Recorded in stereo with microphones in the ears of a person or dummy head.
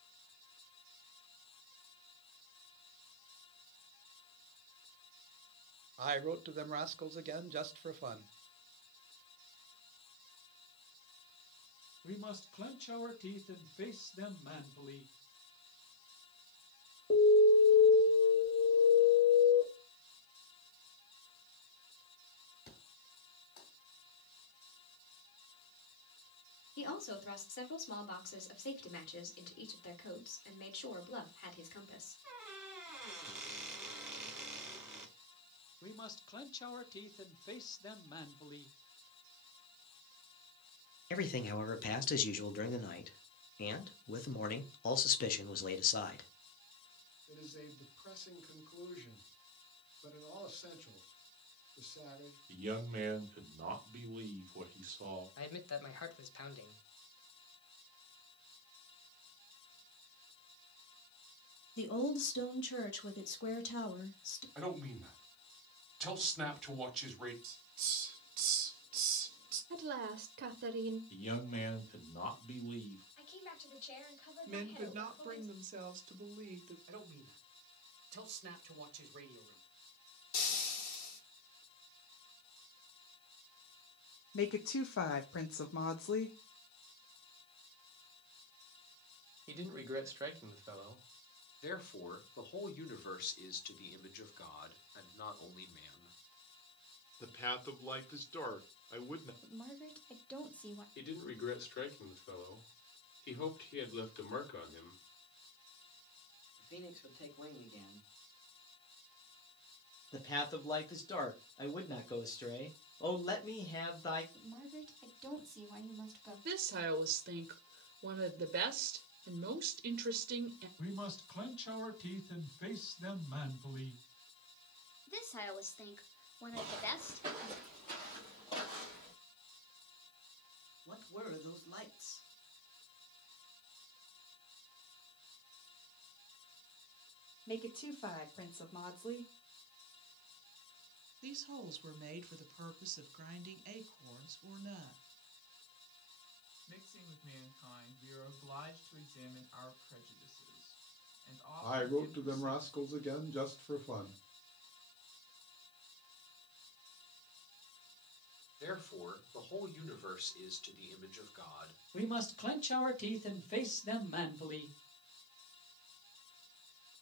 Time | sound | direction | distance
6.0 | a man speaking | 45° right (ahead or behind) | 0.6 m
12.0 | a man speaking | 55° left (ahead or behind) | 0.9 m
17.1 | an alarm | 30° left (ahead or behind) | 1.3 m
22.7 | an explosion | 55° left (ahead or behind) | 2.5 m
26.8 | a woman speaking | 55° left (ahead or behind) | 2.5 m
32.2 | a squeak | 5° right (ahead or behind) | 1.1 m
35.8 | a man speaking | 25° left (ahead or behind) | 0.6 m
41.1 | a man speaking | 50° left (ahead or behind) | 0.6 m
47.3 | a man speaking | 60° left (ahead or behind) | 2.5 m
52.5 | a man speaking | 40° right (ahead or behind) | 1.1 m
55.4 | a man speaking | 80° left | 0.9 m
61.8 | a woman speaking | 60° left (ahead or behind) | 1.1 m
64.5 | a man speaking | centre (ahead or behind) | 2 m
67.4 | a hiss | 45° right (ahead or behind) | 1.4 m
69.7 | a woman speaking | 50° right (ahead or behind) | 0.5 m
71.1 | a man speaking | 40° left (ahead or behind) | 1.0 m
73.2 | a woman speaking | 45° left (ahead or behind) | 2.5 m
74.5 | a woman speaking | 40° right (ahead or behind) | 0.7 m
76.9 | a man speaking | 50° right (ahead or behind) | 1.5 m
80.3 | frying | 75° left (ahead or behind) | 1.9 m
84.3 | a woman speaking | 70° left (ahead or behind) | 0.6 m
89.5 | a man speaking | 15° right (ahead or behind) | 1.0 m
91.6 | a man speaking | 50° left (ahead or behind) | 1.1 m
97.2 | a man speaking | 15° left (ahead or behind) | 0.7 m
99.4 | a woman speaking | 10° left (ahead or behind) | 0.7 m
101.0 | a man speaking | 60° left (ahead or behind) | 2.5 m
106.6 | a man speaking | 70° left (ahead or behind) | 2 m
110.1 | a man speaking | 20° left (ahead or behind) | 0.7 m
114.3 | a woman speaking | centre (ahead or behind) | 2 m
116.5 | a woman speaking | 45° right (ahead or behind) | 0.6 m
120.8 | a man speaking | 70° left (ahead or behind) | 3 m
125.1 | a woman speaking | 15° left (ahead or behind) | 0.7 m
126.5 | footsteps | 30° right (ahead or behind) | 1.3 m
130.8 | a man speaking | 65° left (ahead or behind) | 2 m
137.5 | a woman speaking | 25° left (ahead or behind) | 1.0 m
141.2 | a woman speaking | 40° right (ahead or behind) | 0.8 m
146.7 | a woman speaking | 70° left (ahead or behind) | 3 m
151.6 | a man speaking | 15° left (ahead or behind) | 0.8 m
158.6 | a man speaking | 50° left (ahead or behind) | 1.9 m
161.9 | a man speaking | 40° left (ahead or behind) | 1.2 m